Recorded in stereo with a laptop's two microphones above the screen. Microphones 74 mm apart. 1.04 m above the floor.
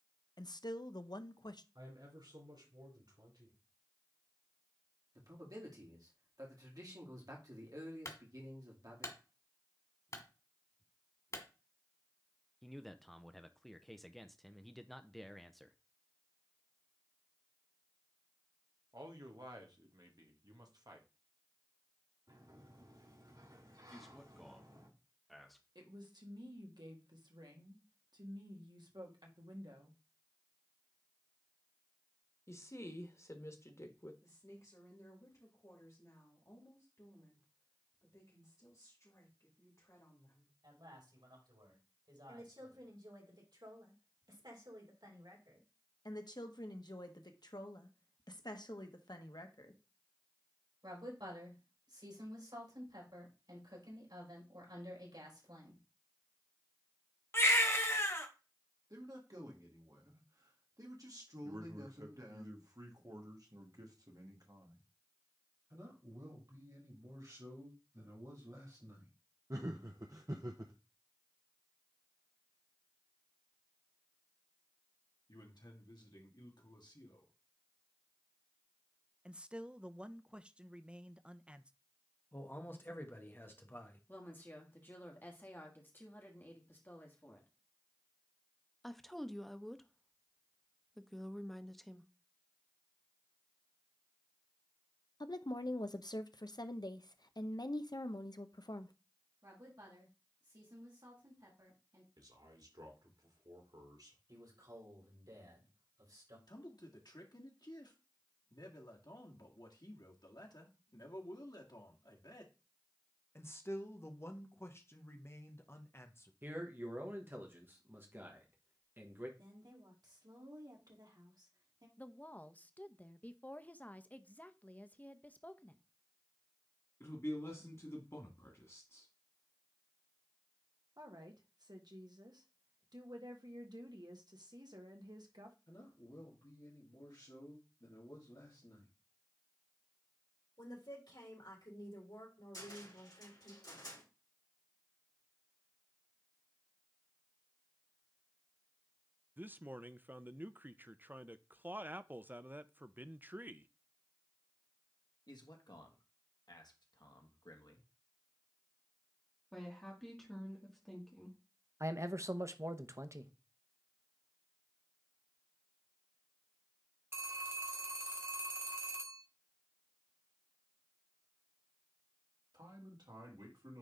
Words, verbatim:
And still, the one question. I am ever so much more than twenty. The probability is that the tradition goes back to the earliest beginnings of Babylon. He knew that Tom would have a clear case against him, and he did not dare answer. All your lives, it may be, you must fight. Is what gone? Ask. It was to me you gave this ring. To me you spoke at the window. You see, said Mister Dickwood, the snakes are in their winter quarters now, almost dormant, but they can still strike if you tread on them. At last he went up to her. His eyes. And the children enjoyed the Victrola, especially the funny record. And the children enjoyed the Victrola, especially the funny record. Rub with butter, season with salt and pepper, and cook in the oven or under a gas flame. They were not going anywhere. They were just strolling up and down. Neither free quarters nor gifts of any kind. Cannot well be any more so than I was last night. You intend visiting Il Colosseo. And still the one question remained unanswered. Oh, almost everybody has to buy. Well, monsieur, the jeweler of S A R gets two hundred eighty pistoles for it. I've told you I would, the girl reminded him. Public mourning was observed for seven days, and many ceremonies were performed. Rub with butter, season with salt and pepper, and... His eyes dropped before hers. He was cold and dead, of stone. Tumbled to the trick in a jiff. Never let on but what he wrote the letter. Never will let on, I bet. And still the one question remained unanswered. Here your own intelligence must guide, and great... Then they walked slowly up to the house. And the wall stood there before his eyes exactly as he had bespoken it. It will be a lesson to the Bonapartists. All right, said Jesus. Do whatever your duty is to Caesar and his government. Cannot well be any more so than I was last night. When the fit came, I could neither work nor read nor think to think. This morning found the new creature trying to claw apples out of that forbidden tree. Is what gone? Asked Tom grimly. By a happy turn of thinking. I am ever so much more than twenty. Time and tide wait for no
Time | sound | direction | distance
0.4 | a man speaking | 70° left (ahead or behind) | 0.6 m
1.8 | a man speaking | 70° right (ahead or behind) | 4 m
5.2 | a man speaking | 55° right (ahead or behind) | 2 m
8.1 | a clunk | 50° left (ahead or behind) | 1.9 m
12.6 | a man speaking | centre (ahead or behind) | 0.6 m
18.9 | a man speaking | 65° right (ahead or behind) | 1.2 m
22.3 | a sliding door | 80° right | 5 m
23.9 | a man speaking | centre (ahead or behind) | 1.2 m
25.8 | a woman speaking | 75° right (ahead or behind) | 1.7 m
32.5 | a woman speaking | 40° left (ahead or behind) | 1.4 m
34.2 | a woman speaking | 45° left (ahead or behind) | 2.5 m
40.6 | a man speaking | 85° right | 5 m
42.3 | a woman speaking | 80° right | 3 m
46.0 | a woman speaking | 70° left (ahead or behind) | 1.3 m
50.8 | a woman speaking | 80° right | 4.5 m
57.3 | a baby crying | 35° left (ahead or behind) | 0.9 m
58.9 | a man speaking | 55° right (ahead or behind) | 1.6 m
61.4 | a man speaking | 55° right (ahead or behind) | 1.5 m
65.7 | a man speaking | 55° right (ahead or behind) | 3 m
69.5 | laughter | 50° right (ahead or behind) | 0.7 m
75.3 | a man speaking | 75° left (ahead or behind) | 1.7 m
79.2 | a man speaking | 15° right (ahead or behind) | 0.6 m
82.3 | a man speaking | 30° left (ahead or behind) | 1.0 m
84.1 | a woman speaking | 30° left (ahead or behind) | 1.6 m
88.8 | a woman speaking | 5° left (ahead or behind) | 0.8 m
95.2 | a woman speaking | 70° left (ahead or behind) | 0.6 m
99.4 | a woman speaking | 65° right (ahead or behind) | 2 m
102.2 | a man speaking | 75° right (ahead or behind) | 2.5 m
104.3 | a man speaking | 65° right (ahead or behind) | 3.5 m
106.5 | a man speaking | 70° left (ahead or behind) | 1.9 m
113.3 | a man speaking | 35° left (ahead or behind) | 0.7 m
116.4 | a man speaking | 30° right (ahead or behind) | 1.4 m
119.4 | a woman speaking | 65° right (ahead or behind) | 1.8 m
122.0 | a woman speaking | 20° left (ahead or behind) | 0.7 m
127.0 | a man speaking | 45° left (ahead or behind) | 1.8 m
131.0 | a woman speaking | 70° right (ahead or behind) | 1.3 m
135.7 | a man speaking | 60° left (ahead or behind) | 2.5 m
140.6 | a woman speaking | 85° left | 3.5 m
142.5 | a cupboard door | 65° left (ahead or behind) | 3 m
149.4 | a man speaking | 25° right (ahead or behind) | 0.5 m
155.3 | a man speaking | 70° left (ahead or behind) | 1.5 m
159.5 | a woman speaking | 5° left (ahead or behind) | 1.4 m
161.8 | a man speaking | 40° right (ahead or behind) | 0.8 m
167.1 | a phone ringing | 35° right (ahead or behind) | 0.9 m
172.5 | a man speaking | 75° right (ahead or behind) | 2.5 m